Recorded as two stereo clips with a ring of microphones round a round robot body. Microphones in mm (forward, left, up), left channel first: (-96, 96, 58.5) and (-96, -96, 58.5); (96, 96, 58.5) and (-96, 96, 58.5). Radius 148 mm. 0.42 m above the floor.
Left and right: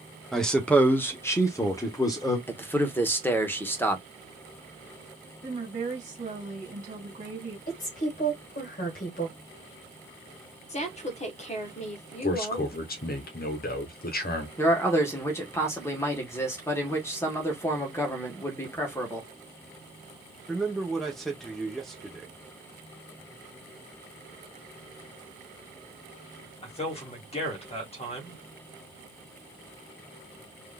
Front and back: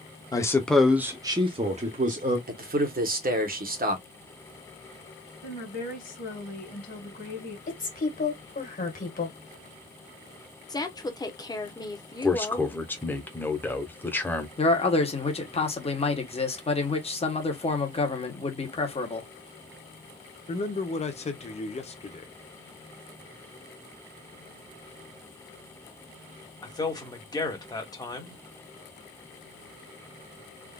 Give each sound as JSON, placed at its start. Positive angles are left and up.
{"t": 0.3, "sound": "a man speaking", "azimuth_deg": 5, "distance_m": 0.8}
{"t": 2.5, "sound": "a man speaking", "azimuth_deg": 165, "distance_m": 1.3}
{"t": 5.4, "sound": "a woman speaking", "azimuth_deg": -40, "distance_m": 1.5}
{"t": 7.7, "sound": "a woman speaking", "azimuth_deg": 40, "distance_m": 1.8}
{"t": 10.7, "sound": "a woman speaking", "azimuth_deg": 60, "distance_m": 1.1}
{"t": 12.2, "sound": "a man speaking", "azimuth_deg": 75, "distance_m": 1.1}
{"t": 14.6, "sound": "a man speaking", "azimuth_deg": 20, "distance_m": 1.1}
{"t": 20.5, "sound": "a man speaking", "azimuth_deg": 0, "distance_m": 0.8}
{"t": 26.6, "sound": "a man speaking", "azimuth_deg": 55, "distance_m": 1.6}